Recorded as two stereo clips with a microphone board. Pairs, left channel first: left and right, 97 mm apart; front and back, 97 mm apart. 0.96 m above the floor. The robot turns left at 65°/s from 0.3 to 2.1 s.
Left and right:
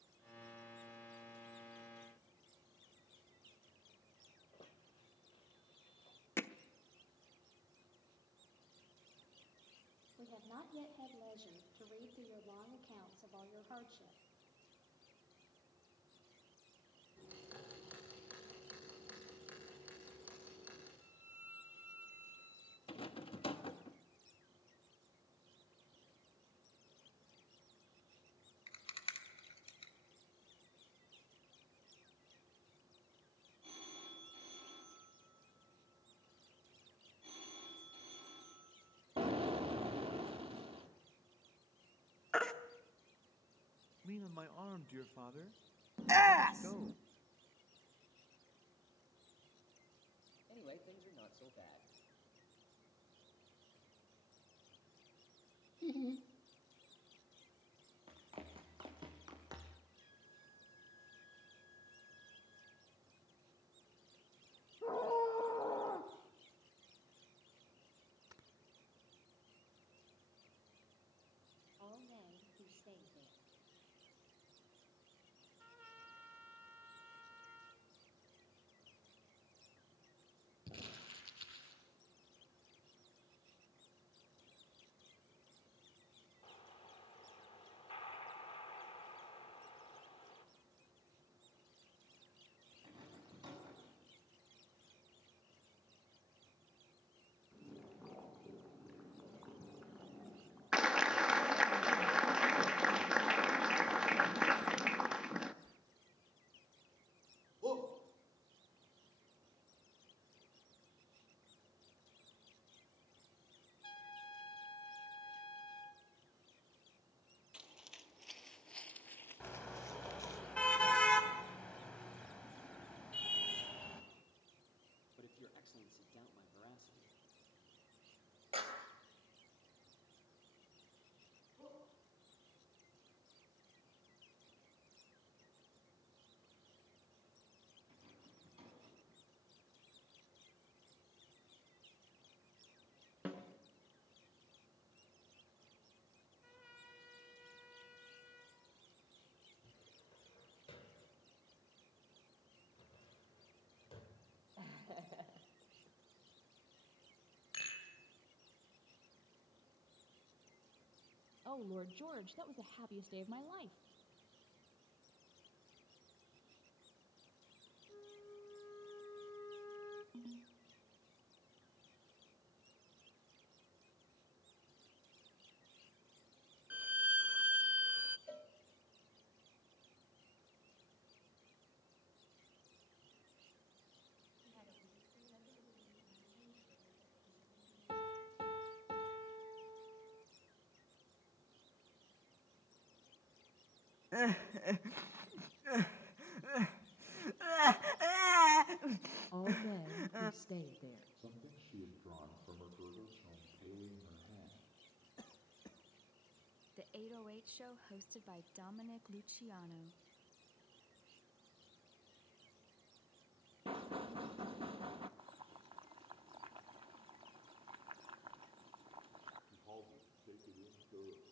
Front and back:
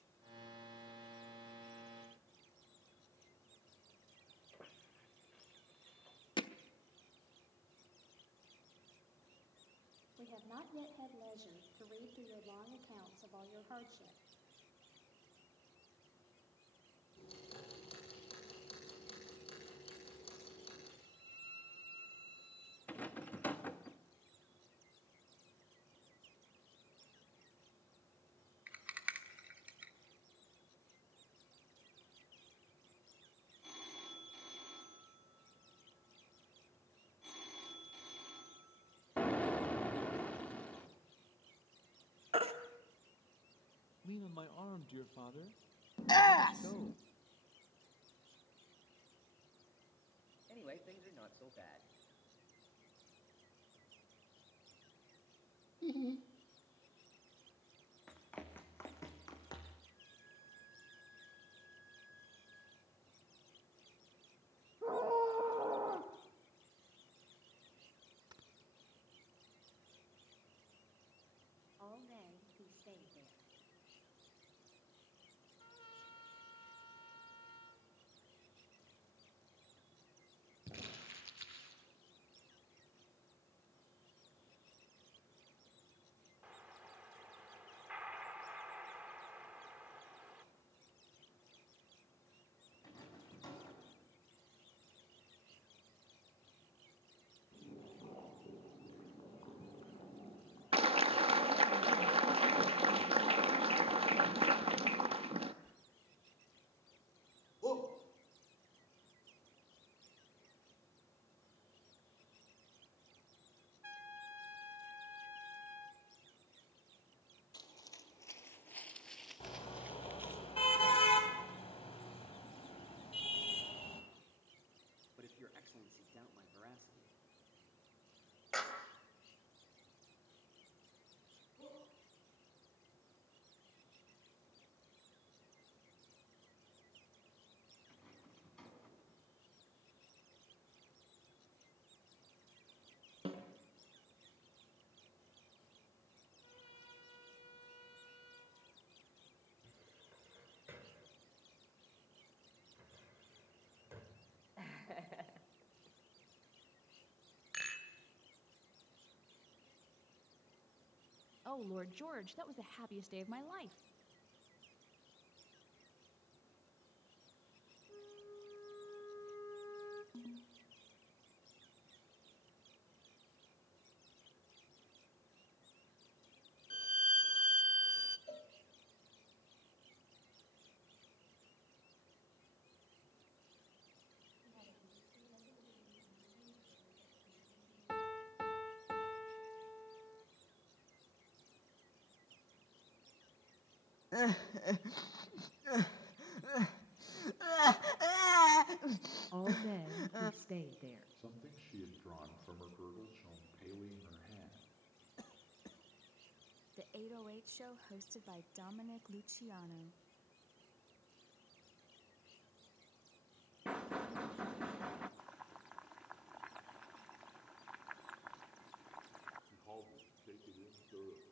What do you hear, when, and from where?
4.5 s a squeak: 85° left, 1.3 m
6.4 s hammering: 30° left, 0.8 m
10.2 s a woman speaking: 130° right, 2.5 m
17.2 s ticking: 15° right, 8.5 m
21.0 s a violin: 160° right, 2 m
22.9 s a rattle: 70° left, 1.2 m
28.7 s a rattle: 105° left, 1.8 m
33.6 s a phone ringing: 90° right, 6.5 m
39.2 s an explosion: 75° right, 2 m
42.3 s a baby crying: 175° left, 1.5 m
44.0 s a man speaking: 20° right, 0.8 m
46.0 s a shout: 35° right, 0.5 m
50.5 s a man speaking: 75° left, 1.9 m
55.8 s laughter: 45° left, 1.2 m
58.1 s running footsteps: 85° right, 3.5 m; by 59.8 s 35° right, 3.5 m
59.9 s a violin: 60° right, 6 m
64.8 s a scream: 130° left, 1.7 m
68.3 s snoring: 140° right, 1.2 m
71.8 s a woman speaking: 110° right, 1.8 m
75.6 s a trumpet: 20° right, 1.7 m
80.7 s crumpling: 120° right, 7.5 m
86.4 s an explosion: 105° left, 2 m
92.8 s a rattle: 50° right, 8 m
97.5 s boiling: straight ahead, 7 m
100.7 s a clap: 170° right, 1.2 m
105.6 s a sliding door: 135° right, 9.5 m
107.6 s a shout: 50° right, 4 m
113.8 s a trumpet: 115° left, 3.5 m
117.5 s footsteps: 15° right, 1.3 m; by 120.4 s 125° left, 1.3 m
119.4 s a car horn: 10° left, 3 m
125.2 s a man speaking: 110° left, 3 m
128.5 s a clap: 85° right, 3.5 m
131.6 s a shout: 20° right, 10 m
137.9 s a rattle: 80° right, 6.5 m
143.2 s a snare drum: 165° right, 3.5 m
146.4 s a trumpet: 10° right, 5 m
149.6 s a cupboard door: 110° left, 2.5 m
154.6 s laughter: 95° right, 1.4 m
157.5 s a rattle: 90° left, 2.5 m
161.4 s a woman speaking: 95° right, 0.8 m
167.9 s a flute: 45° left, 1.3 m
170.1 s a ringtone: 55° right, 1.0 m
176.7 s a violin: 15° right, 0.6 m
178.3 s a cowbell: 15° left, 2 m
184.4 s a woman speaking: 155° right, 5.5 m
187.9 s a piano: 90° right, 1.5 m
194.1 s crying: 30° right, 0.5 m
199.3 s a woman speaking: 115° left, 1.2 m
201.2 s a man speaking: 90° right, 2.5 m
205.2 s a cough: 50° left, 1.1 m
206.8 s a woman speaking: 150° right, 0.5 m
213.7 s knocking: 100° right, 1.2 m
215.2 s boiling: 100° right, 0.8 m
219.5 s a man speaking: 95° right, 2 m